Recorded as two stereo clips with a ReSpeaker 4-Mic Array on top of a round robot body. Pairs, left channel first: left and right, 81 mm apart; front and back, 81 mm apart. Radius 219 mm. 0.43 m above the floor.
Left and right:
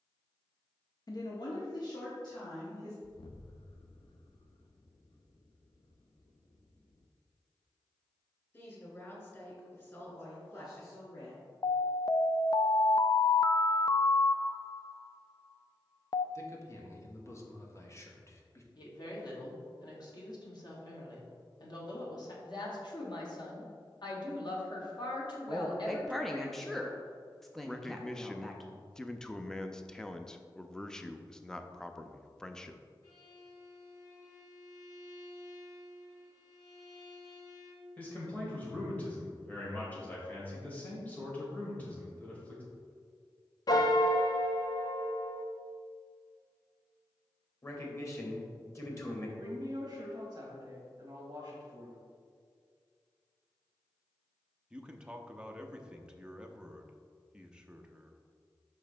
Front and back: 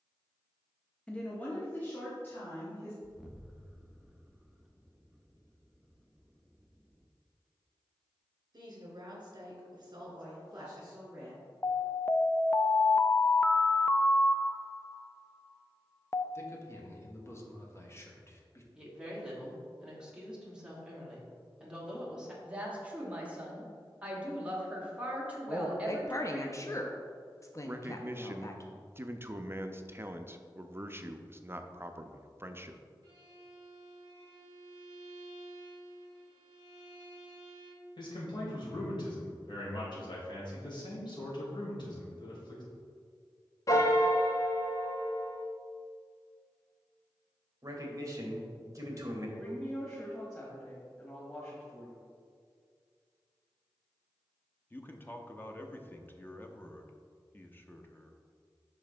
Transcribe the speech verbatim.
And in a wonderfully short time, his So using a round steak with solid while your flesh is still red. Stick a pin in the bosom of thy shirt. Be- He ate very little and excused himself early. And although it was Sat- That's true, my son. I do love her far too well Oh, ever big to party, I'm sure, exclaimed Cap'n Yell, Recognition backing. given to a man's talent or virtue is not properly friendship. His complaint was rheumatism, very much as I fancy the same sort of rheumatism that afflicts Recognition given to a man. Bring me your shirt on Saturday, and I'll wash it for you. You can talk about everything to your Everard, he assured her.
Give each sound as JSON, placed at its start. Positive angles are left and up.
{"t": 1.1, "sound": "a woman speaking", "azimuth_deg": 75, "distance_m": 1.1}
{"t": 3.0, "sound": "an explosion", "azimuth_deg": 95, "distance_m": 0.9}
{"t": 8.5, "sound": "a woman speaking", "azimuth_deg": 145, "distance_m": 2.5}
{"t": 10.0, "sound": "a man speaking", "azimuth_deg": 110, "distance_m": 2.0}
{"t": 11.6, "sound": "an alarm", "azimuth_deg": 60, "distance_m": 0.5}
{"t": 16.4, "sound": "a man speaking", "azimuth_deg": 45, "distance_m": 1.7}
{"t": 18.8, "sound": "a woman speaking", "azimuth_deg": 100, "distance_m": 2.5}
{"t": 22.4, "sound": "a woman speaking", "azimuth_deg": 105, "distance_m": 1.7}
{"t": 25.5, "sound": "a woman speaking", "azimuth_deg": 5, "distance_m": 0.9}
{"t": 27.6, "sound": "a man speaking", "azimuth_deg": 165, "distance_m": 0.8}
{"t": 33.0, "sound": "a violin", "azimuth_deg": 135, "distance_m": 2.0}
{"t": 38.0, "sound": "a man speaking", "azimuth_deg": 20, "distance_m": 3.0}
{"t": 43.7, "sound": "a piano", "azimuth_deg": 50, "distance_m": 0.9}
{"t": 47.6, "sound": "a man speaking", "azimuth_deg": 135, "distance_m": 2.0}
{"t": 49.4, "sound": "a woman speaking", "azimuth_deg": -55, "distance_m": 2.0}
{"t": 54.7, "sound": "a man speaking", "azimuth_deg": -25, "distance_m": 1.0}